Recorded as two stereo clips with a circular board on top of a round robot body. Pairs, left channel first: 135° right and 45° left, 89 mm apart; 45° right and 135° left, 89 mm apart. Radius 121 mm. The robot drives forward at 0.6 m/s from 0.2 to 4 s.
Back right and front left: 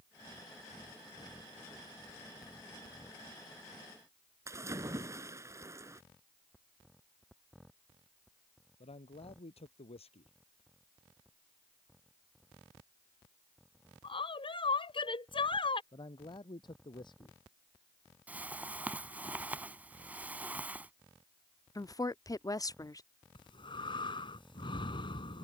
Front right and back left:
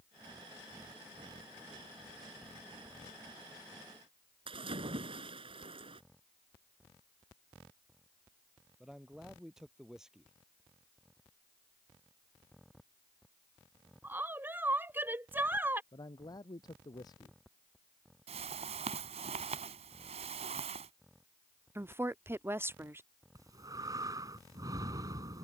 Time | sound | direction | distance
4.5 | a splash | 105° left | ?
8.8 | a man speaking | 140° right | ?
14.0 | a woman speaking | 155° right | ?
15.9 | a man speaking | 95° right | ?
18.3 | a whoosh | 120° left | ?
21.8 | a woman speaking | 170° right | ?
23.4 | breathing | 170° right | ?